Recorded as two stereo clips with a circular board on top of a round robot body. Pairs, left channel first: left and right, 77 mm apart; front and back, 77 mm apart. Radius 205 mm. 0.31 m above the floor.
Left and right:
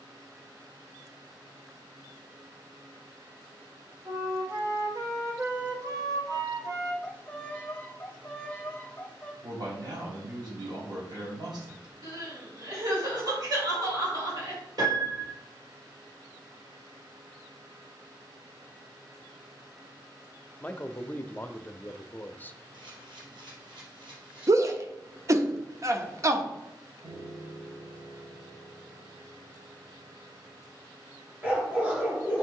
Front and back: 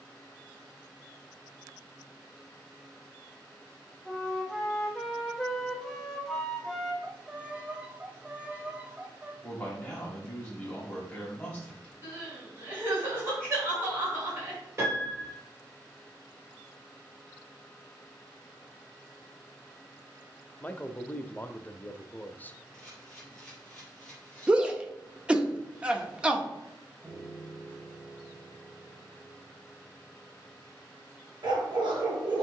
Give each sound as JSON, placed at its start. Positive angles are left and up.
{"t": 4.0, "sound": "a flute", "azimuth_deg": -85, "distance_m": 1.8}
{"t": 7.0, "sound": "a violin", "azimuth_deg": 135, "distance_m": 1.5}
{"t": 9.4, "sound": "a man speaking", "azimuth_deg": -85, "distance_m": 4.0}
{"t": 12.0, "sound": "crying", "azimuth_deg": -120, "distance_m": 4.5}
{"t": 14.8, "sound": "a piano", "azimuth_deg": -125, "distance_m": 3.5}
{"t": 20.6, "sound": "a man speaking", "azimuth_deg": 45, "distance_m": 0.9}
{"t": 22.7, "sound": "a camera shutter", "azimuth_deg": -85, "distance_m": 3.0}
{"t": 24.5, "sound": "a shout", "azimuth_deg": -110, "distance_m": 1.2}
{"t": 27.0, "sound": "a piano", "azimuth_deg": -120, "distance_m": 3.5}
{"t": 31.4, "sound": "a dog barking", "azimuth_deg": -160, "distance_m": 2.0}